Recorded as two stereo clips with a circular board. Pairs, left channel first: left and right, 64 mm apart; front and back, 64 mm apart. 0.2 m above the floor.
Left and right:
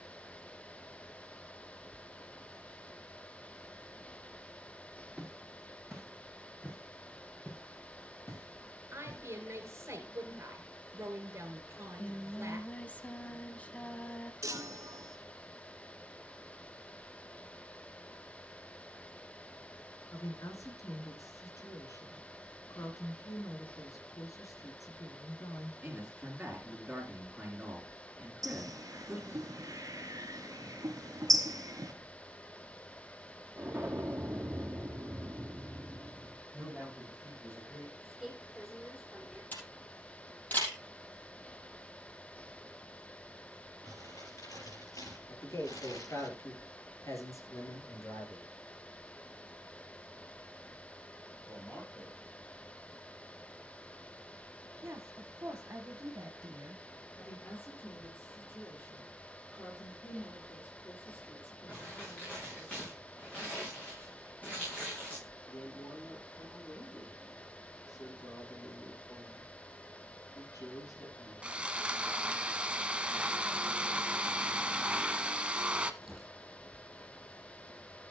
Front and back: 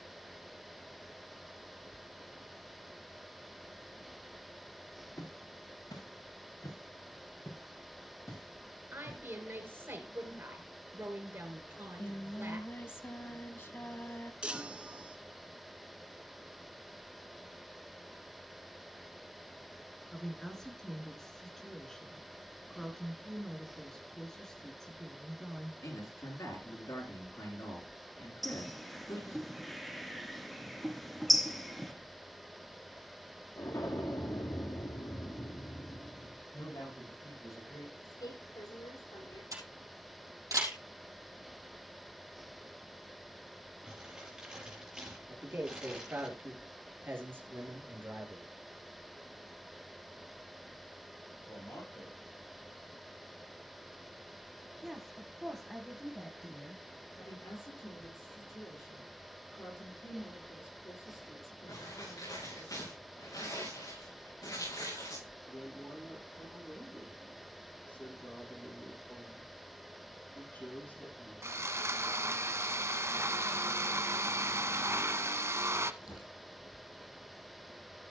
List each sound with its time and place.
5.2 s footsteps: 5° right, 4.5 m; by 9.2 s 50° left, 6.5 m
8.9 s a woman speaking: 135° right, 2.5 m
11.7 s singing: 35° left, 0.6 m
14.4 s a chime: 110° right, 1.0 m
20.1 s a woman speaking: 85° left, 3 m
25.8 s a man speaking: 10° right, 3 m
28.4 s a bird: 90° right, 1.5 m
33.6 s an explosion: 25° right, 2 m
36.5 s a man speaking: 35° left, 9 m
38.0 s a woman speaking: straight ahead, 6 m
39.5 s a camera shutter: 150° left, 4.5 m
43.8 s crumpling: 100° left, 5 m
45.3 s a man speaking: 125° left, 4 m
51.5 s a man speaking: 45° left, 8.5 m
54.8 s a woman speaking: 95° right, 1.4 m
57.2 s a woman speaking: 30° left, 4.5 m
61.7 s crumpling: 20° left, 9 m
65.5 s a woman speaking: 65° left, 5.5 m
71.4 s sawing: 155° right, 0.7 m
76.0 s tearing paper: 5° right, 8.5 m